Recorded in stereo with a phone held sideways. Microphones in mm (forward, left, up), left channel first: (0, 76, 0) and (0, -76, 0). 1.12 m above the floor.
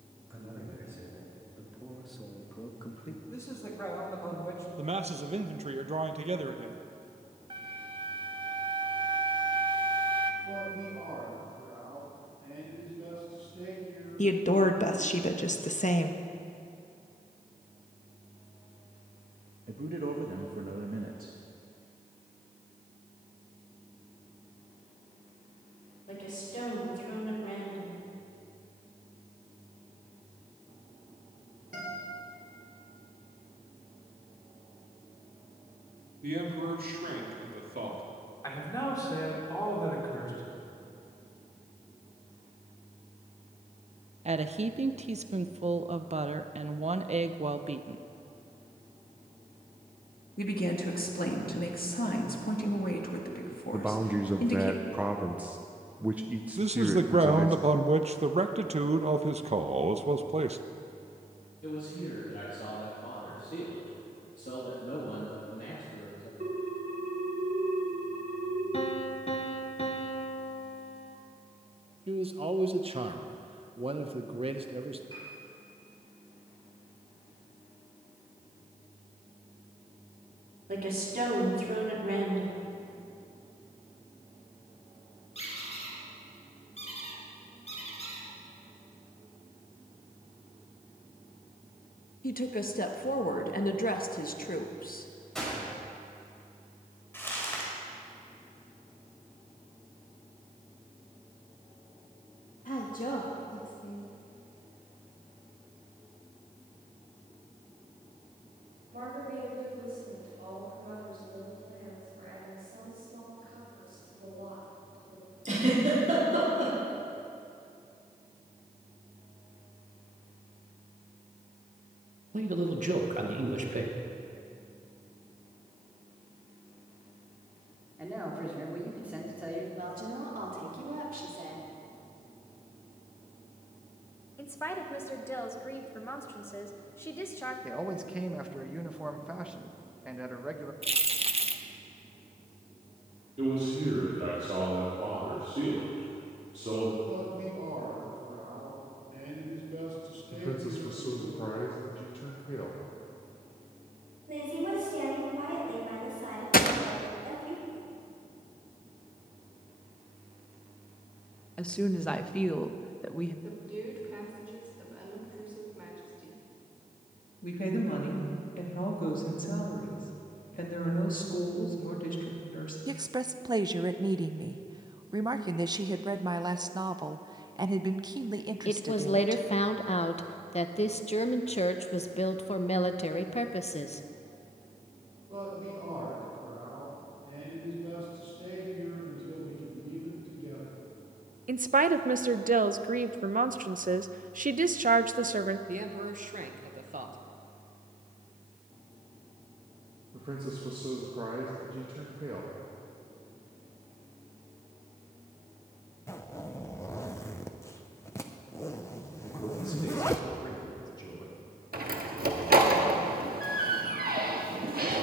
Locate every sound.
0.3 s a man speaking: 20° right (ahead or behind), 4.5 m; by 3.2 s 55° left (ahead or behind), 1.2 m
3.3 s a man speaking: 20° left (ahead or behind), 2.5 m
4.8 s a man speaking: 45° right (ahead or behind), 0.7 m
7.5 s a flute: 35° right (ahead or behind), 1.0 m
10.4 s a man speaking: 30° right (ahead or behind), 5.5 m
14.2 s a woman speaking: 55° left (ahead or behind), 0.9 m
19.7 s a man speaking: 75° right (ahead or behind), 1.0 m
26.1 s a woman speaking: 60° left (ahead or behind), 4.5 m
31.7 s a guitar: 75° right (ahead or behind), 3.5 m
36.2 s a man speaking: 85° right, 2.0 m
38.4 s a man speaking: 25° left (ahead or behind), 3 m
44.2 s a woman speaking: 45° right (ahead or behind), 0.5 m
50.4 s a woman speaking: 80° left, 1.7 m
53.7 s a man speaking: 10° right (ahead or behind), 0.6 m
56.6 s a man speaking: 45° right (ahead or behind), 0.5 m
61.6 s a man speaking: 60° left (ahead or behind), 2.5 m
66.4 s a ringtone: 65° right (ahead or behind), 2 m
68.7 s a piano: 40° left (ahead or behind), 0.9 m
72.1 s a man speaking: 40° right (ahead or behind), 0.8 m
75.1 s a piano: 35° left (ahead or behind), 5.5 m
80.7 s a woman speaking: 75° right (ahead or behind), 3 m
85.3 s a squeak: 45° left (ahead or behind), 2.5 m
92.2 s a woman speaking: 70° left (ahead or behind), 1.0 m
95.3 s a gunshot: 5° left (ahead or behind), 5 m
97.1 s crumpling: 15° left (ahead or behind), 3 m
102.7 s a woman speaking: 65° left (ahead or behind), 1.6 m
108.9 s a woman speaking: 80° right, 5 m
115.5 s a giggle: 55° right (ahead or behind), 4 m
122.3 s a man speaking: 55° right (ahead or behind), 1.3 m
128.0 s a man speaking: 10° right (ahead or behind), 2.5 m
129.8 s a woman speaking: 65° right (ahead or behind), 2.5 m
134.4 s a woman speaking: 15° left (ahead or behind), 1.0 m
137.6 s a man speaking: 5° right (ahead or behind), 1.0 m
140.8 s keys jangling: 40° right (ahead or behind), 0.6 m
143.4 s a man speaking: 45° right (ahead or behind), 2 m
147.0 s a man speaking: 60° right (ahead or behind), 3.5 m
150.3 s a man speaking: 40° left (ahead or behind), 1.2 m
154.3 s a woman speaking: 60° right (ahead or behind), 6 m
156.5 s a gunshot: 70° left (ahead or behind), 0.7 m
161.6 s a woman speaking: 5° left (ahead or behind), 0.7 m
163.4 s a woman speaking: 10° right (ahead or behind), 3.5 m
167.4 s a woman speaking: 65° left (ahead or behind), 2 m
172.9 s a woman speaking: 25° right (ahead or behind), 0.6 m
178.7 s a woman speaking: 45° left (ahead or behind), 0.7 m
185.3 s a man speaking: 40° right (ahead or behind), 5 m
191.5 s a woman speaking: 60° right (ahead or behind), 0.5 m
195.7 s a man speaking: 60° right (ahead or behind), 0.9 m
200.1 s a man speaking: 35° right (ahead or behind), 1.4 m
206.1 s a zipper: 20° left (ahead or behind), 0.7 m
209.2 s a man speaking: 30° left (ahead or behind), 3 m
211.7 s a door slam: 80° right, 1.2 m